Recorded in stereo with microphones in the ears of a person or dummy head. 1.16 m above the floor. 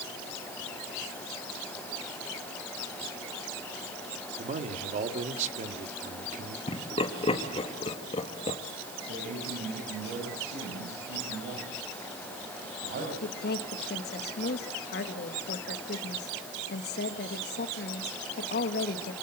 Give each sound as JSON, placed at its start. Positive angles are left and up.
{"t": 4.4, "sound": "a man speaking", "side_deg": -40, "distance_m": 2.0}
{"t": 6.7, "sound": "laughter", "side_deg": 30, "distance_m": 1.8}
{"t": 9.1, "sound": "a man speaking", "side_deg": -50, "distance_m": 6.0}
{"t": 13.2, "sound": "a woman speaking", "side_deg": 50, "distance_m": 1.8}